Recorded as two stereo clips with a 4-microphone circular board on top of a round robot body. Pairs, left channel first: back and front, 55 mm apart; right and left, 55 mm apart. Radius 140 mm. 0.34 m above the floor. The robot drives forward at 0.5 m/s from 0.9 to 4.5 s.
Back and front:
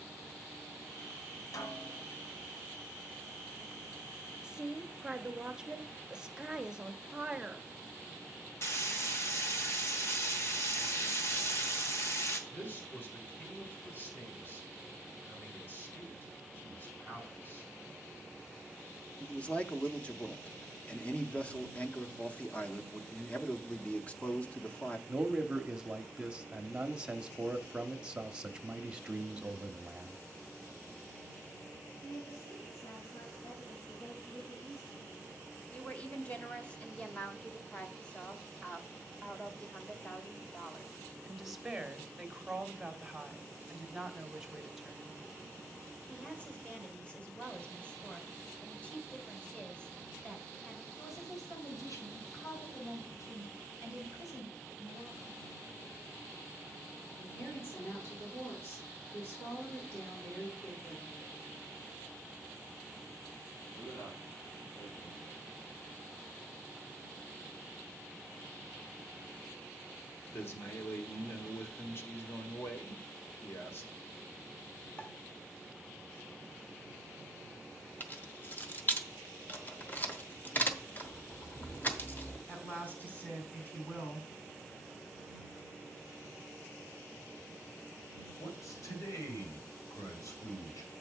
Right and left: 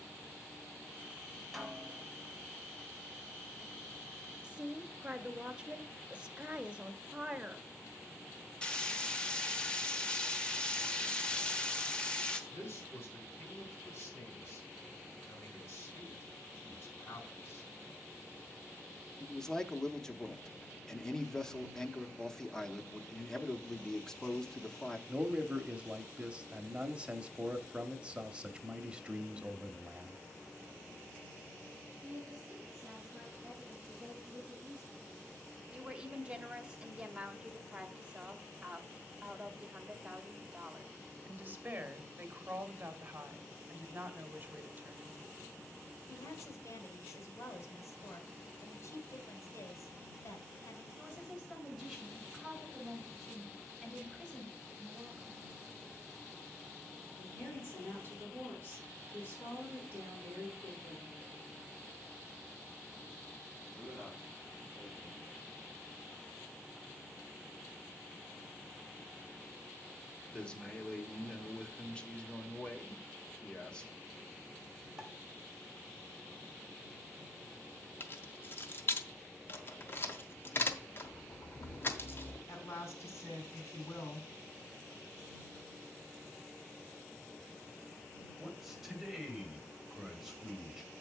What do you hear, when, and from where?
1.5 s a snare drum: 175° right, 1.5 m; by 2.1 s straight behind, 1.7 m
4.4 s a woman speaking: 50° left, 0.9 m; by 7.7 s 55° left, 0.9 m
8.6 s frying: 160° right, 1.5 m
12.5 s a man speaking: 135° right, 4 m
19.2 s a man speaking: 160° right, 0.9 m
25.1 s a man speaking: 50° left, 1.1 m
32.0 s a woman speaking: 160° left, 3 m
35.7 s a woman speaking: 135° left, 1.4 m
41.2 s a woman speaking: 80° left, 1.4 m
46.1 s a woman speaking: 110° right, 2.5 m
50.9 s a woman speaking: straight behind, 7 m
57.2 s a woman speaking: 150° right, 4.5 m
63.7 s a man speaking: 165° right, 4 m
70.3 s a man speaking: 160° right, 1.6 m
75.0 s a pop: 170° left, 1.5 m
78.0 s keys jangling: 130° right, 1.2 m
82.5 s a woman speaking: 125° right, 4 m
88.4 s a man speaking: 170° left, 2.5 m